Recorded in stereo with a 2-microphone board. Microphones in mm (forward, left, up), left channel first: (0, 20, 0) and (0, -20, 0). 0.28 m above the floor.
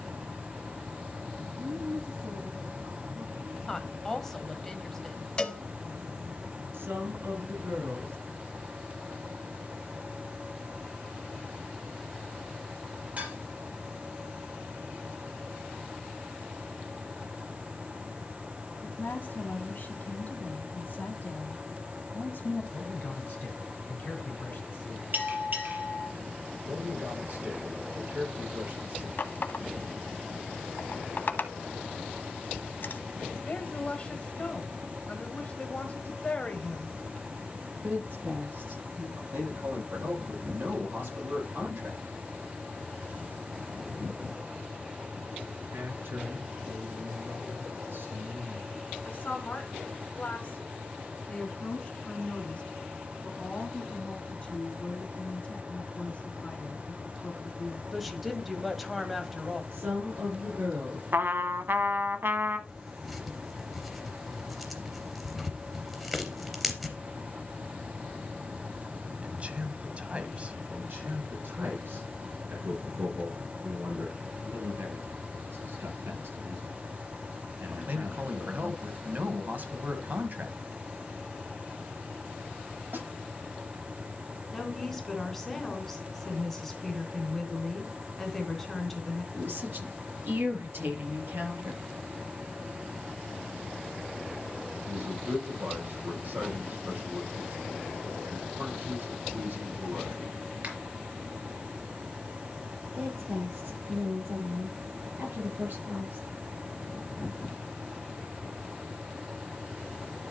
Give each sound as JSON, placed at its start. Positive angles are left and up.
{"t": 1.6, "sound": "a woman speaking", "side_deg": -55, "distance_m": 8.5}
{"t": 3.7, "sound": "a woman speaking", "side_deg": 10, "distance_m": 1.4}
{"t": 5.4, "sound": "a cowbell", "side_deg": 25, "distance_m": 1.3}
{"t": 6.7, "sound": "a woman speaking", "side_deg": -70, "distance_m": 4.0}
{"t": 13.2, "sound": "dishes clattering", "side_deg": -40, "distance_m": 5.0}
{"t": 18.8, "sound": "a woman speaking", "side_deg": 50, "distance_m": 2.5}
{"t": 22.7, "sound": "a man speaking", "side_deg": 55, "distance_m": 3.0}
{"t": 25.1, "sound": "a bell", "side_deg": -55, "distance_m": 5.0}
{"t": 26.7, "sound": "a man speaking", "side_deg": -45, "distance_m": 6.0}
{"t": 29.2, "sound": "a running tap", "side_deg": 55, "distance_m": 1.1}
{"t": 33.5, "sound": "a woman speaking", "side_deg": 30, "distance_m": 1.3}
{"t": 37.8, "sound": "a woman speaking", "side_deg": -55, "distance_m": 7.0}
{"t": 39.2, "sound": "a man speaking", "side_deg": -60, "distance_m": 7.0}
{"t": 45.7, "sound": "a man speaking", "side_deg": -60, "distance_m": 4.5}
{"t": 49.0, "sound": "a woman speaking", "side_deg": 40, "distance_m": 2.5}
{"t": 51.3, "sound": "a woman speaking", "side_deg": 35, "distance_m": 3.0}
{"t": 57.9, "sound": "a woman speaking", "side_deg": 0, "distance_m": 1.7}
{"t": 59.7, "sound": "a woman speaking", "side_deg": -70, "distance_m": 4.5}
{"t": 61.1, "sound": "a trumpet", "side_deg": -65, "distance_m": 0.9}
{"t": 62.7, "sound": "tearing paper", "side_deg": -5, "distance_m": 3.0}
{"t": 69.2, "sound": "a man speaking", "side_deg": -30, "distance_m": 1.7}
{"t": 70.7, "sound": "a man speaking", "side_deg": -65, "distance_m": 3.5}
{"t": 74.4, "sound": "a man speaking", "side_deg": -75, "distance_m": 5.5}
{"t": 77.7, "sound": "a man speaking", "side_deg": -45, "distance_m": 1.9}
{"t": 82.9, "sound": "a snare drum", "side_deg": -60, "distance_m": 9.0}
{"t": 84.5, "sound": "a woman speaking", "side_deg": 10, "distance_m": 2.5}
{"t": 89.3, "sound": "a woman speaking", "side_deg": -65, "distance_m": 5.5}
{"t": 94.8, "sound": "a man speaking", "side_deg": -50, "distance_m": 8.5}
{"t": 100.6, "sound": "a finger snap", "side_deg": -45, "distance_m": 5.0}
{"t": 103.0, "sound": "a woman speaking", "side_deg": -55, "distance_m": 5.5}